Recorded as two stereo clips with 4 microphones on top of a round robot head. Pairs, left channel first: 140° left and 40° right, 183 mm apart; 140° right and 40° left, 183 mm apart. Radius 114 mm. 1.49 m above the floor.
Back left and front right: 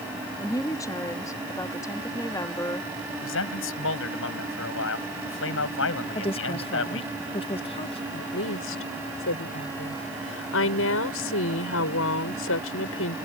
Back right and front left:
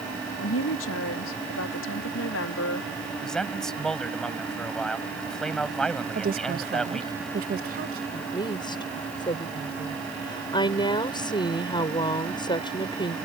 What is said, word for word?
Newly changed by the tenth of November. The sentence smoldered a moment for a while, to flame out violently at the end of that week. Which was khaki, at least, said the captain. I now see how wrong such an opinion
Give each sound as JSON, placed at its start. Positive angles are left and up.
{"t": 0.4, "sound": "a woman speaking", "azimuth_deg": -145}
{"t": 3.2, "sound": "a man speaking", "azimuth_deg": 130}
{"t": 6.2, "sound": "a woman speaking", "azimuth_deg": 80}
{"t": 8.1, "sound": "a woman speaking", "azimuth_deg": 150}